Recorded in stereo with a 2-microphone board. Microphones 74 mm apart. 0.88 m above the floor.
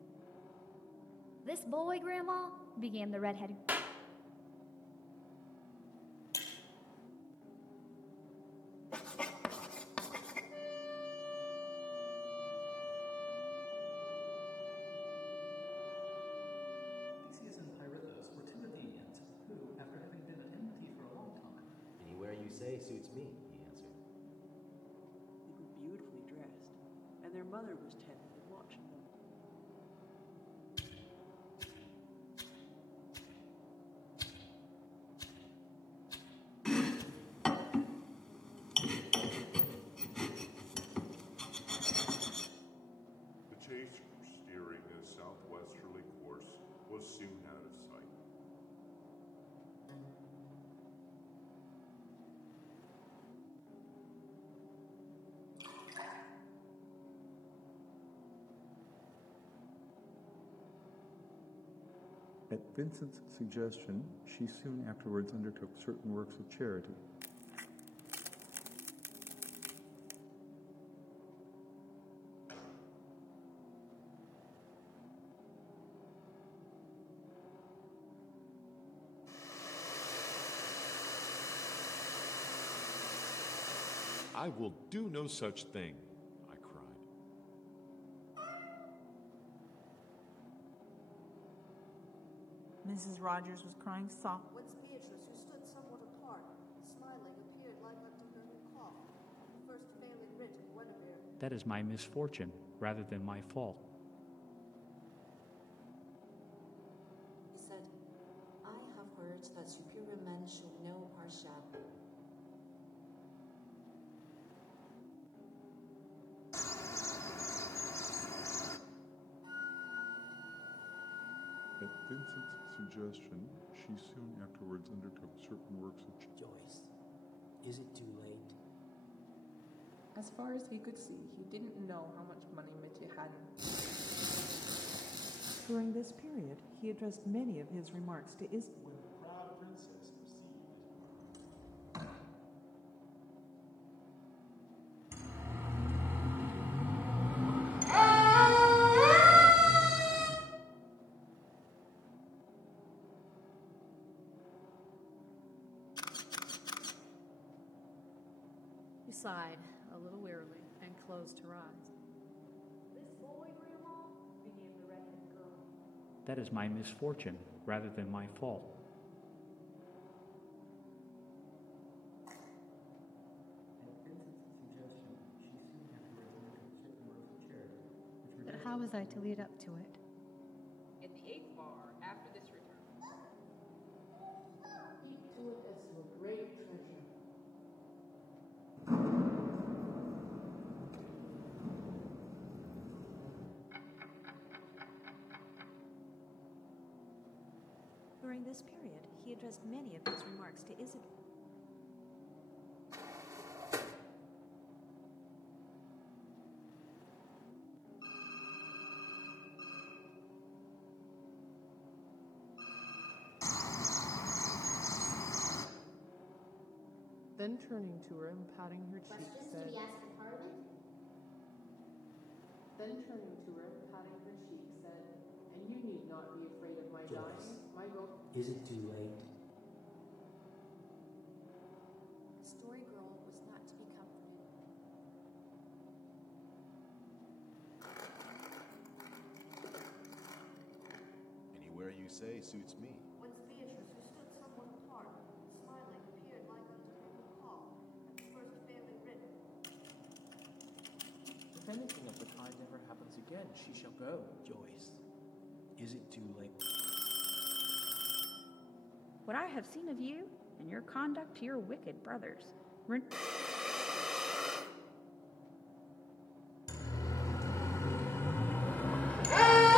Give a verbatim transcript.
This boy, Grandma, began the redhead. Theseus and Pirithous were two Athenians who, after having been at enmity for a long time... Anywhere you say suits me, he answered. They were beautifully dressed, and their mother was tender and watching them. Steering a southwesterly course, was soon out of sight. At Vincent's suggestion, she soon afterwards undertook certain works of charity. I will do no such thing, I cried. Missus Rogers was crying softly. Whence Beatrice, who stood somewhat apart, smiling, appeared like unto her who coughed, the first failing writ in Guinevere. That is my misfortune, rather than my fault. He said, I have heard that superior men show no partiality. At Vincent's suggestion, she soon afterwards undertook certain works of charity. Joyce, is it too late? As far as he could see, he didn't know how much money Mitya had. During this period, he addressed many of his remarks to Isabel. When the proud princess perceived He sighed a little wearily and closed her eyes. This boy, Grandma, began the redheaded girl. That is my misfortune, rather than my fault. At Vincent's suggestion, she soon afterwards undertook certain works of charity. But how was I to lead up to it? In the eighth bar, after this return. Speak to it as to a great treasure. During this period, he addressed many of his remarks to Isidore. Then turning to her and patting her cheek, said, to be asked in Parliament? Then turning to her and patting her cheek, said, and you need not be afraid of my dying. My will. Is it too late? The story girl was not to be comforted. Anywhere you say suits me. Whence Beatrice, who stood somewhat apart, smiling, appeared like unto her who coughed, and the first failing written. If anything of the kind ever happens again, she shall go. Joyce, is it too late? What I have seen of you and your conduct to your wicked brothers. Ren-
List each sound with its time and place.
1.4 s a woman speaking: 15° right (ahead or behind), 0.8 m
3.7 s a clap: 25° right (ahead or behind), 1.4 m
6.3 s breaking glass: 50° left (ahead or behind), 3.5 m
8.9 s writing: 15° left (ahead or behind), 2 m
10.5 s a trumpet: 15° left (ahead or behind), 3.5 m
17.2 s a man speaking: 40° left (ahead or behind), 7 m
22.0 s a man speaking: 15° right (ahead or behind), 2 m
25.5 s a woman speaking: 10° left (ahead or behind), 1.5 m
30.8 s a whoosh: 60° left (ahead or behind), 2.5 m
36.6 s chopping: 10° left (ahead or behind), 1.7 m
43.5 s a man speaking: 45° left (ahead or behind), 2.5 m
49.9 s a guitar: 60° left (ahead or behind), 4.5 m
55.6 s dripping: 65° right (ahead or behind), 9.5 m
62.5 s a man speaking: 40° right (ahead or behind), 0.9 m
67.2 s a crack: 35° right (ahead or behind), 0.5 m
72.5 s a gunshot: 25° left (ahead or behind), 5 m
79.3 s a hair dryer: 45° left (ahead or behind), 3.5 m
84.3 s a man speaking: 5° left (ahead or behind), 0.6 m
88.4 s a cat meowing: 80° right, 3.5 m
92.8 s a woman speaking: 30° right (ahead or behind), 0.7 m
94.5 s a woman speaking: 65° left (ahead or behind), 3 m
101.4 s a man speaking: 5° left (ahead or behind), 0.5 m
107.5 s a woman speaking: 65° right (ahead or behind), 2.5 m
111.7 s a piano: 45° right (ahead or behind), 2 m
116.5 s a bird: 40° left (ahead or behind), 1.3 m
119.4 s a flute: 80° right, 3.5 m
121.8 s a man speaking: centre (ahead or behind), 0.9 m
126.4 s a man speaking: 75° left (ahead or behind), 1.7 m
130.2 s a woman speaking: 65° right (ahead or behind), 1.6 m
133.6 s crumpling: 80° right, 8 m
135.7 s a woman speaking: 30° right (ahead or behind), 0.7 m
138.8 s a man speaking: 80° left, 5.5 m
141.0 s a sliding door: 50° right (ahead or behind), 5.5 m
145.1 s a siren: 35° right (ahead or behind), 6 m; by 150.3 s 10° right (ahead or behind), 7.5 m
156.0 s a camera shutter: 70° left (ahead or behind), 0.9 m
159.1 s a woman speaking: 35° right (ahead or behind), 1.0 m
162.9 s a woman speaking: 10° left (ahead or behind), 3.5 m
166.3 s a man speaking: 20° left (ahead or behind), 1.1 m
172.3 s frying: 40° right (ahead or behind), 7 m
173.8 s a man speaking: 30° right (ahead or behind), 7.5 m
178.5 s a woman speaking: 15° left (ahead or behind), 0.9 m
181.0 s a woman speaking: 15° left (ahead or behind), 2.5 m
183.0 s a child speaking: 85° right, 5 m
185.0 s a woman speaking: 60° left (ahead or behind), 3.5 m
188.8 s a door slam: 45° right (ahead or behind), 5.5 m
193.7 s ticking: 35° right (ahead or behind), 1.7 m
198.2 s a woman speaking: 10° left (ahead or behind), 1.2 m
200.1 s a piano: 60° left (ahead or behind), 1.7 m
202.9 s a sliding door: 45° right (ahead or behind), 1.3 m
208.0 s typing on a keyboard: 65° left (ahead or behind), 8 m
213.4 s a bird: 45° left (ahead or behind), 1.8 m
217.4 s a woman speaking: 40° right (ahead or behind), 0.5 m
219.1 s a woman speaking: 80° right, 4 m
222.8 s a woman speaking: 55° left (ahead or behind), 2 m
227.1 s a man speaking: 60° left (ahead or behind), 2.5 m
232.4 s a woman speaking: 60° right (ahead or behind), 2.5 m
237.8 s crumpling: 60° left (ahead or behind), 3 m
241.5 s a man speaking: 10° right (ahead or behind), 1.4 m
243.2 s a woman speaking: 20° left (ahead or behind), 6.5 m
248.2 s a finger snap: 15° left (ahead or behind), 3 m
249.6 s typing on a keyboard: 60° left (ahead or behind), 1.6 m
251.6 s a woman speaking: 60° left (ahead or behind), 1.7 m
254.4 s a man speaking: 15° left (ahead or behind), 1.3 m
256.6 s a phone ringing: centre (ahead or behind), 2.5 m
259.3 s a woman speaking: 10° left (ahead or behind), 0.9 m
263.1 s breathing: 5° right (ahead or behind), 1.7 m
266.7 s a siren: 60° left (ahead or behind), 4.5 m; by 269.8 s 10° left (ahead or behind), 5 m